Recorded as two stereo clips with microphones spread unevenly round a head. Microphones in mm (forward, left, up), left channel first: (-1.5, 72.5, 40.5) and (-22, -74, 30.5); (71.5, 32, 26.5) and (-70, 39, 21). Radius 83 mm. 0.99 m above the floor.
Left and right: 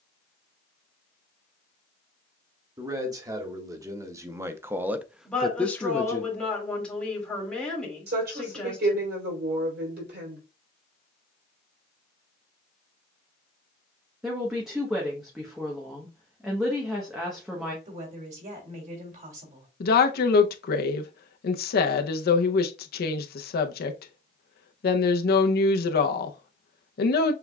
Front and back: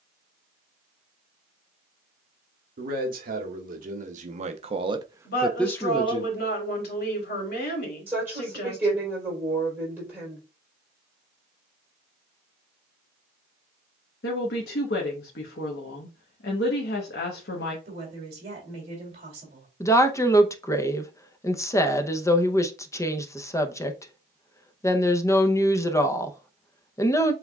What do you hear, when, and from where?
2.8 s a man speaking: 165° right, 1.8 m; by 6.2 s 20° left, 0.7 m
5.2 s a woman speaking: 5° right, 2.5 m
8.1 s a woman speaking: 105° right, 3.5 m
14.2 s a woman speaking: 15° right, 1.0 m
17.9 s a woman speaking: 135° right, 3 m
19.8 s a woman speaking: 65° left, 0.7 m